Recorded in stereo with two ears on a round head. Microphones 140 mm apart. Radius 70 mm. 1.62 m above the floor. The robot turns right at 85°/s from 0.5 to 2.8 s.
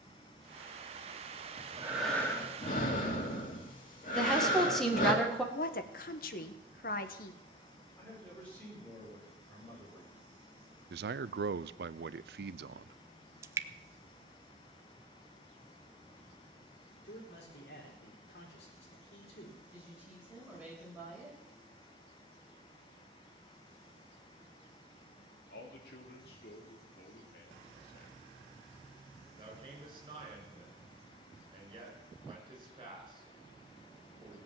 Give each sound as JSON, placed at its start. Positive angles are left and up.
{"t": 1.6, "sound": "breathing", "azimuth_deg": -40, "distance_m": 2.0}
{"t": 4.1, "sound": "a woman speaking", "side_deg": 5, "distance_m": 1.9}
{"t": 5.5, "sound": "a woman speaking", "side_deg": 65, "distance_m": 1.2}
{"t": 8.0, "sound": "a man speaking", "side_deg": 10, "distance_m": 6.5}
{"t": 10.9, "sound": "a man speaking", "side_deg": -75, "distance_m": 0.5}
{"t": 13.4, "sound": "dripping", "side_deg": -20, "distance_m": 0.6}
{"t": 17.0, "sound": "a man speaking", "side_deg": 80, "distance_m": 4.5}
{"t": 19.7, "sound": "a woman speaking", "side_deg": -10, "distance_m": 7.0}
{"t": 25.5, "sound": "a man speaking", "side_deg": 75, "distance_m": 3.0}
{"t": 29.4, "sound": "a man speaking", "side_deg": -30, "distance_m": 6.5}